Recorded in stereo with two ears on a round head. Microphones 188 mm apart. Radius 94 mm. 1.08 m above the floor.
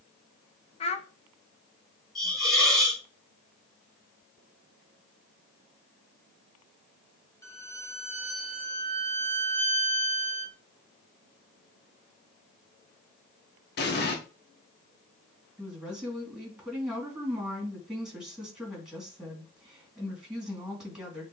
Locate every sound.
0.8 s a child speaking: 30° left (ahead or behind), 0.6 m
2.1 s a hiss: 5° left (ahead or behind), 2.5 m
7.4 s a violin: 10° left (ahead or behind), 1.8 m
13.8 s an explosion: 50° left (ahead or behind), 1.0 m
15.6 s a woman speaking: 5° right (ahead or behind), 2 m